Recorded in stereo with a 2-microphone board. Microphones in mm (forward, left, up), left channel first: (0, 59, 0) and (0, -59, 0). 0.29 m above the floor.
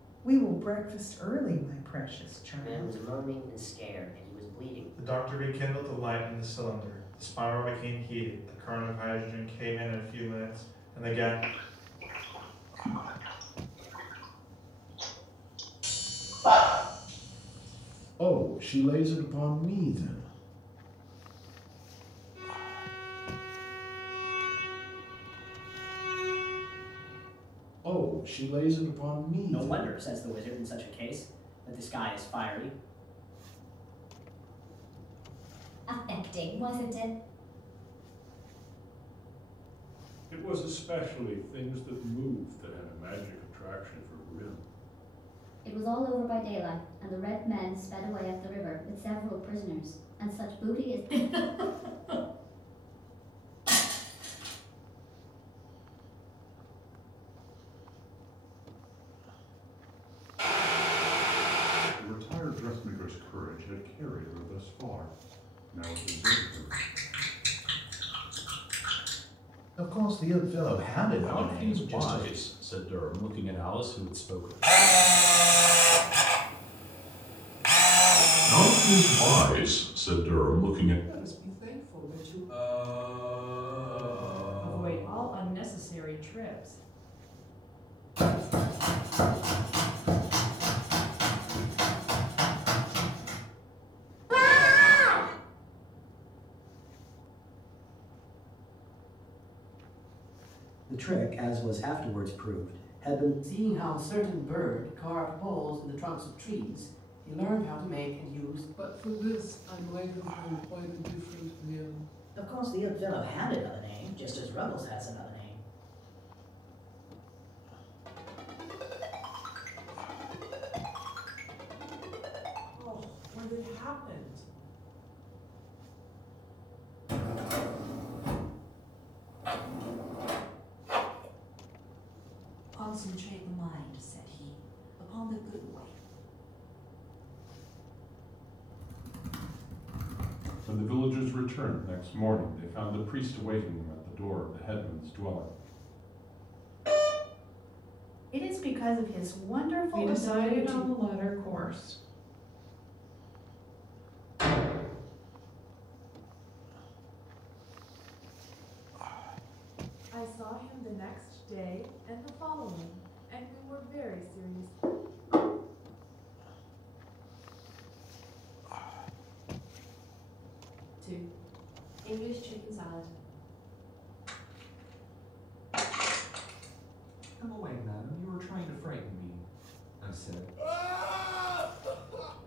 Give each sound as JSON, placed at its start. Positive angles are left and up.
{"t": 0.2, "sound": "a woman speaking", "side_deg": 15, "distance_m": 0.9}
{"t": 2.6, "sound": "a man speaking", "side_deg": 5, "distance_m": 0.9}
{"t": 5.0, "sound": "a man speaking", "side_deg": 15, "distance_m": 1.3}
{"t": 11.4, "sound": "a gasp", "side_deg": -75, "distance_m": 2.0}
{"t": 15.8, "sound": "a chime", "side_deg": -50, "distance_m": 1.7}
{"t": 18.2, "sound": "a man speaking", "side_deg": 15, "distance_m": 0.9}
{"t": 22.4, "sound": "a violin", "side_deg": -65, "distance_m": 1.2}
{"t": 27.8, "sound": "a man speaking", "side_deg": -55, "distance_m": 1.5}
{"t": 29.5, "sound": "a man speaking", "side_deg": 0, "distance_m": 1.6}
{"t": 35.9, "sound": "a woman speaking", "side_deg": -45, "distance_m": 1.8}
{"t": 40.3, "sound": "a man speaking", "side_deg": -30, "distance_m": 1.4}
{"t": 45.6, "sound": "a woman speaking", "side_deg": 15, "distance_m": 1.6}
{"t": 51.1, "sound": "a giggle", "side_deg": -10, "distance_m": 1.1}
{"t": 53.7, "sound": "breaking glass", "side_deg": -40, "distance_m": 1.4}
{"t": 60.4, "sound": "boiling", "side_deg": -50, "distance_m": 1.9}
{"t": 62.0, "sound": "a man speaking", "side_deg": -35, "distance_m": 1.4}
{"t": 65.8, "sound": "chewing", "side_deg": -20, "distance_m": 1.2}
{"t": 69.8, "sound": "a man speaking", "side_deg": 5, "distance_m": 1.0}
{"t": 71.3, "sound": "a man speaking", "side_deg": 15, "distance_m": 0.9}
{"t": 74.6, "sound": "a camera shutter", "side_deg": 25, "distance_m": 0.6}
{"t": 78.5, "sound": "a man speaking", "side_deg": -20, "distance_m": 1.5}
{"t": 81.0, "sound": "a woman speaking", "side_deg": -55, "distance_m": 1.5}
{"t": 82.5, "sound": "singing", "side_deg": 5, "distance_m": 1.2}
{"t": 84.6, "sound": "a woman speaking", "side_deg": 25, "distance_m": 1.1}
{"t": 88.2, "sound": "chopping", "side_deg": -60, "distance_m": 1.7}
{"t": 94.3, "sound": "a scream", "side_deg": 5, "distance_m": 1.0}
{"t": 100.9, "sound": "a man speaking", "side_deg": 0, "distance_m": 1.7}
{"t": 103.4, "sound": "a man speaking", "side_deg": 15, "distance_m": 1.9}
{"t": 108.8, "sound": "a woman speaking", "side_deg": 20, "distance_m": 1.3}
{"t": 112.3, "sound": "a man speaking", "side_deg": -50, "distance_m": 1.9}
{"t": 118.0, "sound": "a ringtone", "side_deg": -30, "distance_m": 1.1}
{"t": 122.8, "sound": "a woman speaking", "side_deg": -55, "distance_m": 1.7}
{"t": 127.1, "sound": "a drawer", "side_deg": -50, "distance_m": 1.3}
{"t": 129.4, "sound": "a zipper", "side_deg": -20, "distance_m": 0.8}
{"t": 132.8, "sound": "a woman speaking", "side_deg": 25, "distance_m": 1.0}
{"t": 138.7, "sound": "typing on a keyboard", "side_deg": -60, "distance_m": 0.5}
{"t": 140.7, "sound": "a man speaking", "side_deg": 15, "distance_m": 1.0}
{"t": 146.8, "sound": "a doorbell", "side_deg": -30, "distance_m": 1.9}
{"t": 148.3, "sound": "a woman speaking", "side_deg": -25, "distance_m": 1.1}
{"t": 149.9, "sound": "a woman speaking", "side_deg": 0, "distance_m": 1.2}
{"t": 154.4, "sound": "a door slam", "side_deg": -35, "distance_m": 1.5}
{"t": 160.1, "sound": "a woman speaking", "side_deg": 25, "distance_m": 1.1}
{"t": 164.8, "sound": "dishes clattering", "side_deg": 35, "distance_m": 0.7}
{"t": 171.0, "sound": "a woman speaking", "side_deg": -45, "distance_m": 1.9}
{"t": 174.3, "sound": "crushing", "side_deg": 5, "distance_m": 1.1}
{"t": 177.4, "sound": "a man speaking", "side_deg": -35, "distance_m": 1.8}
{"t": 180.6, "sound": "crying", "side_deg": 60, "distance_m": 0.5}